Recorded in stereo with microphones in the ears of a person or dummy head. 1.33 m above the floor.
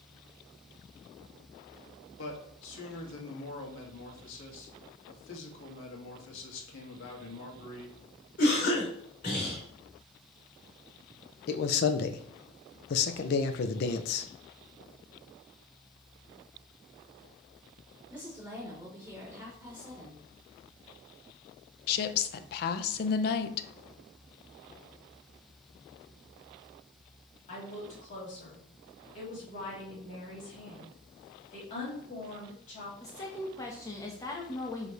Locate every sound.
2.2 s a man speaking: 75° left (ahead or behind), 2.5 m
8.4 s a cough: 50° left (ahead or behind), 4.5 m
11.5 s a man speaking: 55° left (ahead or behind), 0.8 m
18.1 s a woman speaking: 10° right (ahead or behind), 4 m
21.9 s a woman speaking: 60° left (ahead or behind), 0.8 m
27.5 s a woman speaking: 35° left (ahead or behind), 3.5 m
33.0 s a woman speaking: 20° left (ahead or behind), 1.3 m